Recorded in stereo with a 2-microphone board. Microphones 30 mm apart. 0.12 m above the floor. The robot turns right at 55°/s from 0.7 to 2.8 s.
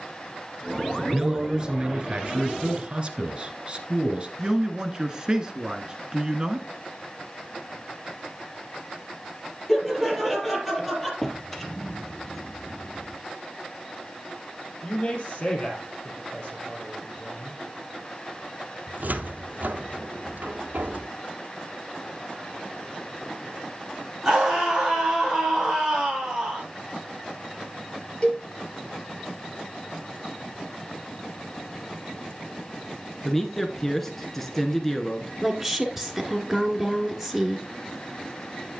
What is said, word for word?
Mill owners and manufacturers build hospitals, schools. You only want your face washed, do you not? You may say that, the professor finally began. Beneath their pierced, distended earlobes, like ships that have gone down at sea,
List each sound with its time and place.
1.1 s a man speaking: 160° right, 1.8 m; by 4.3 s 65° right, 1.8 m
4.4 s a man speaking: 25° right (ahead or behind), 1.1 m
9.7 s laughter: 5° left (ahead or behind), 3.5 m
11.2 s a drawer: 5° left (ahead or behind), 1.9 m
14.8 s a man speaking: 35° left (ahead or behind), 3 m
18.9 s a cupboard door: 70° right (ahead or behind), 1.1 m
24.2 s a scream: 5° left (ahead or behind), 6 m
28.2 s a cowbell: 30° left (ahead or behind), 3 m
33.2 s a man speaking: 10° left (ahead or behind), 1.2 m
35.4 s a woman speaking: 5° right (ahead or behind), 1.3 m